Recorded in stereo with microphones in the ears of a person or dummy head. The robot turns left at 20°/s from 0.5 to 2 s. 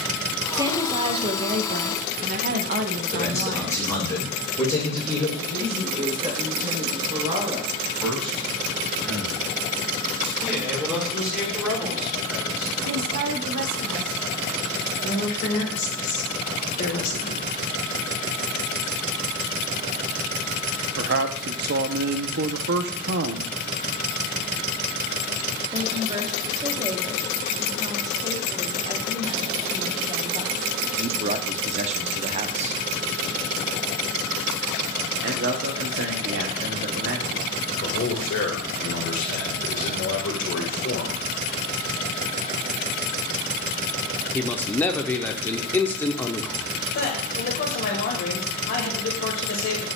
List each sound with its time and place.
0.5 s a woman speaking: 20° right (ahead or behind), 0.8 m; by 4.0 s 45° right (ahead or behind), 0.8 m
3.1 s a man speaking: 20° left (ahead or behind), 4.5 m
5.4 s a woman speaking: 30° right (ahead or behind), 3 m
8.0 s a man speaking: 5° left (ahead or behind), 3.5 m
10.4 s a man speaking: 5° right (ahead or behind), 4 m
12.8 s a woman speaking: 70° right (ahead or behind), 1.1 m
15.0 s a woman speaking: 45° left (ahead or behind), 1.9 m
21.0 s a man speaking: 60° right (ahead or behind), 0.7 m
25.7 s a woman speaking: 20° right (ahead or behind), 1.0 m
30.9 s a man speaking: 35° right (ahead or behind), 0.6 m
35.2 s a man speaking: 60° right (ahead or behind), 0.8 m
37.8 s a man speaking: 65° left (ahead or behind), 1.5 m
44.3 s a man speaking: 5° left (ahead or behind), 0.6 m
47.0 s a man speaking: 50° left (ahead or behind), 1.4 m